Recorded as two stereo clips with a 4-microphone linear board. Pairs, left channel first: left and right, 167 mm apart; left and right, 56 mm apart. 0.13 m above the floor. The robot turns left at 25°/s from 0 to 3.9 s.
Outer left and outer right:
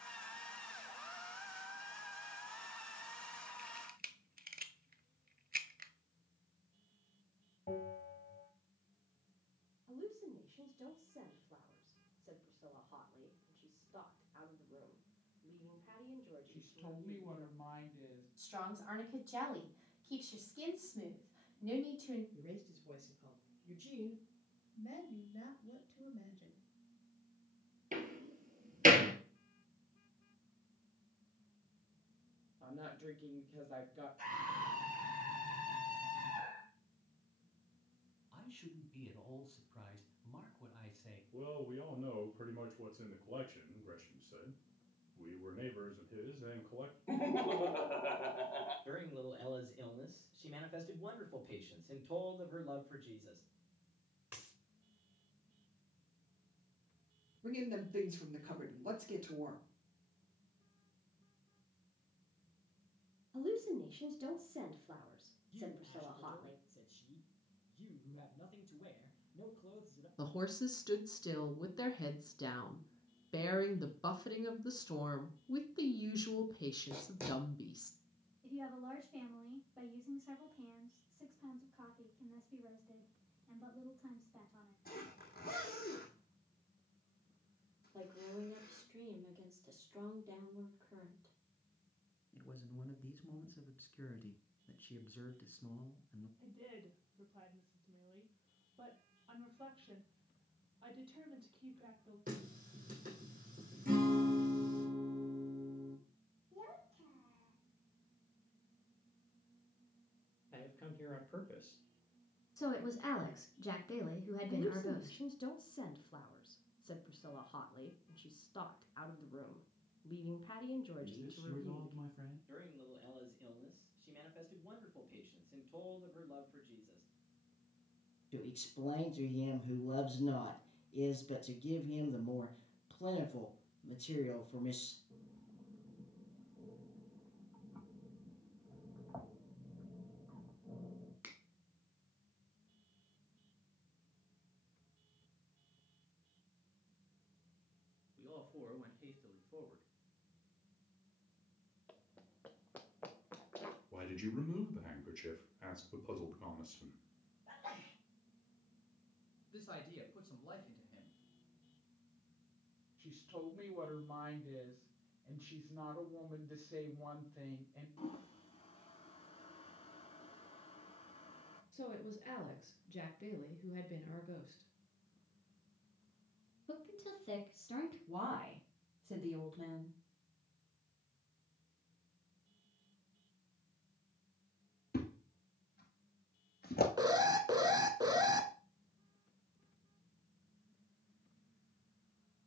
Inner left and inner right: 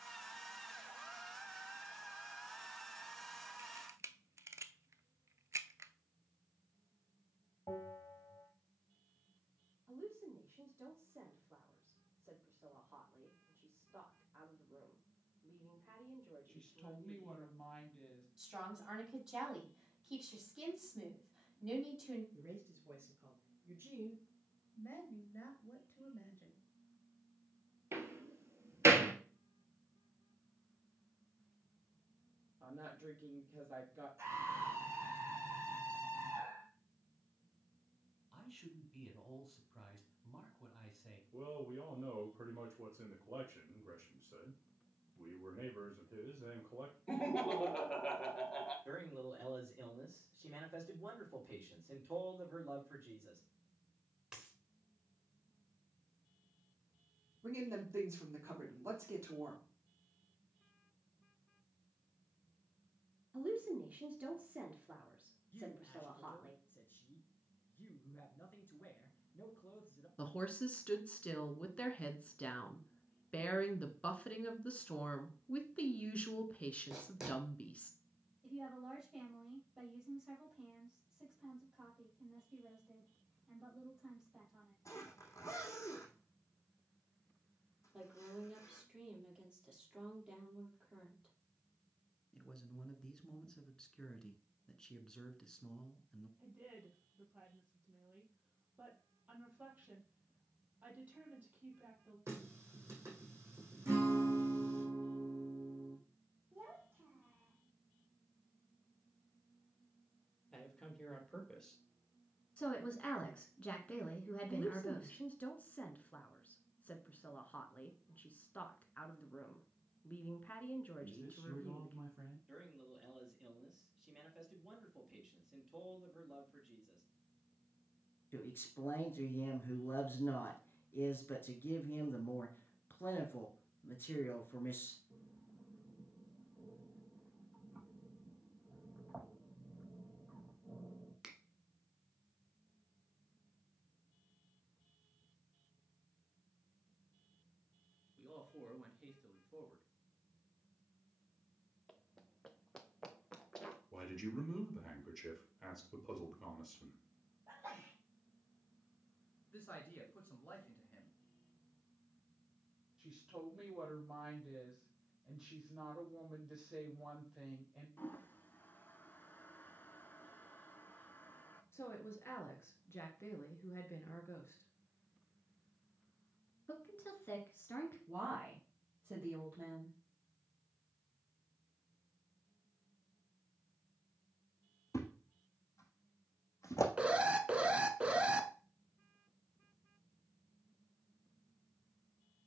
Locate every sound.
3.6 s a camera shutter: 65° right (ahead or behind), 0.6 m; by 5.9 s 60° right (ahead or behind), 0.6 m
7.7 s a bell: 65° left (ahead or behind), 2 m
9.9 s a woman speaking: 45° right (ahead or behind), 4.5 m
16.5 s a woman speaking: 15° left (ahead or behind), 2.5 m
18.4 s a woman speaking: 15° right (ahead or behind), 5 m
22.3 s a man speaking: 45° right (ahead or behind), 2 m
24.8 s a woman speaking: 40° left (ahead or behind), 2.5 m
27.9 s a door slam: 55° right (ahead or behind), 1.6 m
32.6 s a woman speaking: 40° right (ahead or behind), 4.5 m
34.2 s a scream: 50° right (ahead or behind), 4 m
38.3 s a man speaking: centre (ahead or behind), 3 m
41.3 s a man speaking: 55° right (ahead or behind), 4 m
47.1 s laughter: 10° left (ahead or behind), 1.7 m
48.9 s a man speaking: 40° right (ahead or behind), 5 m
54.3 s a dropped coin: 15° right (ahead or behind), 5 m
57.4 s a woman speaking: 50° right (ahead or behind), 3.5 m
63.3 s a woman speaking: 25° right (ahead or behind), 2 m
65.5 s a man speaking: 35° left (ahead or behind), 2 m
70.2 s a woman speaking: 25° left (ahead or behind), 1.3 m
76.9 s writing: 10° right (ahead or behind), 4 m
78.4 s a woman speaking: 10° right (ahead or behind), 4.5 m
84.8 s a zipper: 65° left (ahead or behind), 2.5 m
87.9 s a woman speaking: 15° right (ahead or behind), 4 m
92.3 s a man speaking: 10° left (ahead or behind), 1.2 m
96.4 s a woman speaking: 30° right (ahead or behind), 4 m
102.3 s a running tap: 55° right (ahead or behind), 4 m
103.8 s a guitar: 55° right (ahead or behind), 5 m
106.5 s a child speaking: 35° right (ahead or behind), 4 m
110.5 s a man speaking: 10° left (ahead or behind), 2.5 m
112.6 s a woman speaking: 20° left (ahead or behind), 1.4 m
114.5 s a woman speaking: 30° left (ahead or behind), 1.2 m
121.0 s a man speaking: 60° right (ahead or behind), 4 m
122.5 s a man speaking: 10° right (ahead or behind), 3 m
128.3 s a man speaking: 40° left (ahead or behind), 1.6 m
135.1 s breathing: 15° right (ahead or behind), 3 m
141.2 s a finger snap: 10° right (ahead or behind), 1.4 m
148.2 s a man speaking: 15° right (ahead or behind), 2.0 m
151.9 s running footsteps: 5° left (ahead or behind), 0.8 m; by 153.8 s 10° left (ahead or behind), 2 m
153.9 s a man speaking: 5° right (ahead or behind), 3.5 m
157.5 s a sneeze: 45° right (ahead or behind), 5 m
159.5 s a man speaking: 25° left (ahead or behind), 1.8 m
163.0 s a woman speaking: 10° right (ahead or behind), 4 m
168.0 s a toilet flushing: 35° left (ahead or behind), 0.7 m
171.7 s a woman speaking: 50° left (ahead or behind), 1.8 m
176.7 s a woman speaking: 35° left (ahead or behind), 1.7 m
178.1 s a woman speaking: 35° right (ahead or behind), 3.5 m
184.9 s a thud: 70° left (ahead or behind), 1.8 m
187.0 s an alarm: 25° right (ahead or behind), 1.0 m